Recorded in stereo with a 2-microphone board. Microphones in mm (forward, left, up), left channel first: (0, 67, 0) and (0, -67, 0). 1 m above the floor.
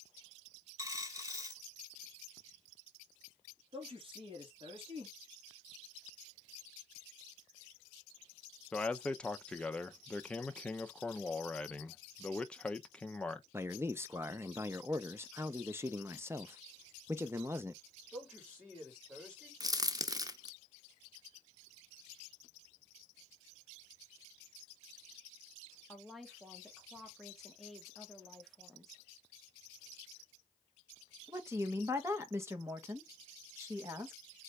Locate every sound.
0.8 s a dropped coin: 25° right (ahead or behind), 1.0 m
3.7 s a man speaking: 45° right (ahead or behind), 1.7 m
8.7 s a man speaking: 10° left (ahead or behind), 0.6 m
13.5 s a man speaking: 20° right (ahead or behind), 0.5 m
18.1 s a man speaking: centre (ahead or behind), 3 m
19.6 s a crack: 30° right (ahead or behind), 0.5 m
25.9 s a woman speaking: centre (ahead or behind), 1.5 m
31.3 s a woman speaking: 20° right (ahead or behind), 1.0 m